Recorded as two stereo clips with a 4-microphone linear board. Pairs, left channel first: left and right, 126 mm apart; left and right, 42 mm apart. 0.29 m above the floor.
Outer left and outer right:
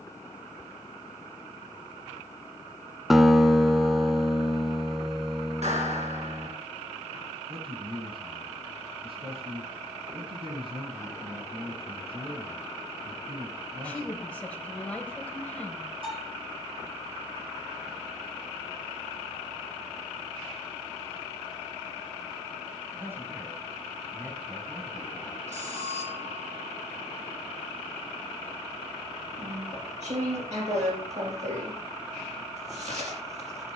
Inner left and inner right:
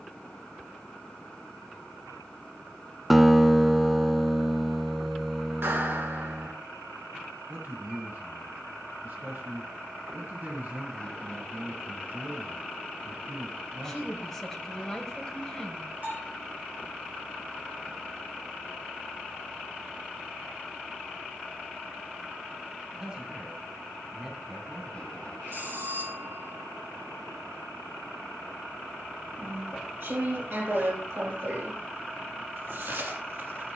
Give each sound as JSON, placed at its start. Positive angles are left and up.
{"t": 3.1, "sound": "a guitar", "side_deg": 0, "distance_m": 0.7}
{"t": 5.6, "sound": "a clap", "side_deg": -65, "distance_m": 3.0}
{"t": 7.5, "sound": "a man speaking", "side_deg": -50, "distance_m": 1.5}
{"t": 13.8, "sound": "a woman speaking", "side_deg": 10, "distance_m": 1.3}
{"t": 16.0, "sound": "a bell", "side_deg": -45, "distance_m": 4.5}
{"t": 22.9, "sound": "a man speaking", "side_deg": -20, "distance_m": 3.0}
{"t": 25.5, "sound": "a bell", "side_deg": -70, "distance_m": 9.5}
{"t": 29.4, "sound": "chewing", "side_deg": -70, "distance_m": 4.0}